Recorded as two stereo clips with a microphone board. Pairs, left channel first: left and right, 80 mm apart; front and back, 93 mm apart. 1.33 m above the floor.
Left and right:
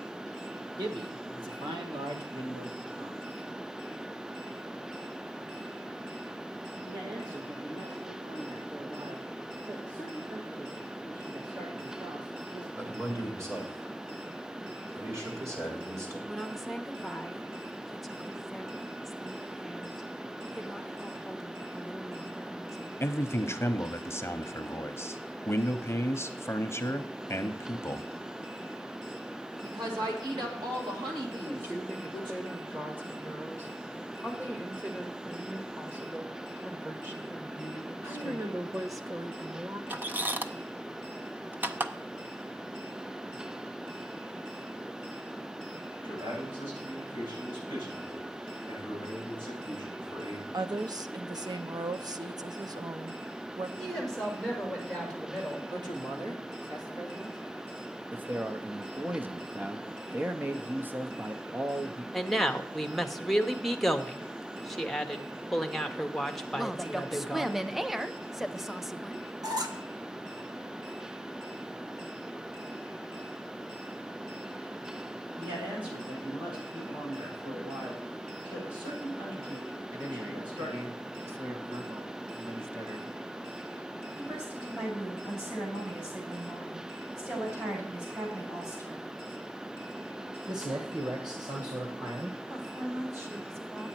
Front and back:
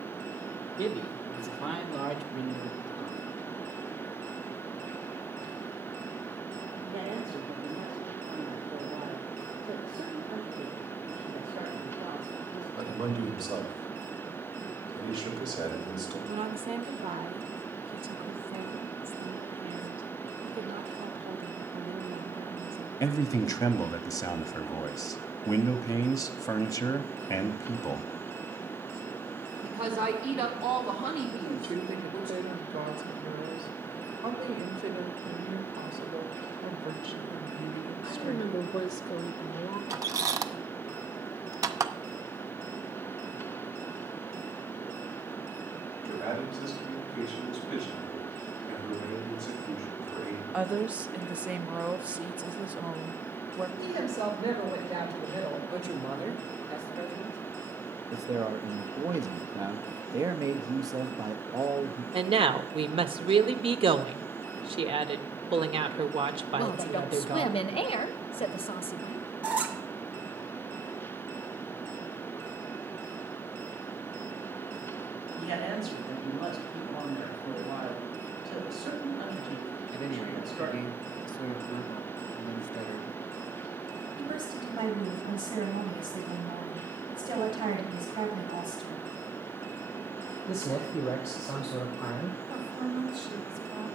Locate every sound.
0.8 s a man speaking: 60° right, 1.3 m; by 3.3 s 105° right, 2.5 m
6.8 s a woman speaking: 125° right, 2.0 m
12.8 s a man speaking: 140° right, 3.5 m
16.3 s a woman speaking: straight behind, 0.8 m
23.0 s a man speaking: 40° left, 0.7 m
29.6 s a woman speaking: 110° right, 3 m
31.3 s a woman speaking: 155° right, 1.7 m
38.0 s a woman speaking: 45° right, 0.9 m
39.9 s a squeak: 145° right, 0.5 m
46.0 s a man speaking: 80° right, 7.5 m
50.5 s a woman speaking: 105° right, 0.5 m
53.8 s a woman speaking: 135° right, 5 m
55.7 s a man speaking: 120° right, 2.5 m
58.1 s a man speaking: 150° right, 0.5 m
62.1 s a woman speaking: 175° left, 0.8 m
66.6 s a woman speaking: 5° right, 0.6 m
69.4 s a squeak: 110° right, 0.7 m
75.4 s a woman speaking: 90° right, 7.5 m
79.9 s a man speaking: 35° right, 1.1 m
84.2 s a woman speaking: 145° right, 6.5 m
90.5 s a man speaking: 55° right, 1.3 m
92.5 s a woman speaking: 150° right, 2.5 m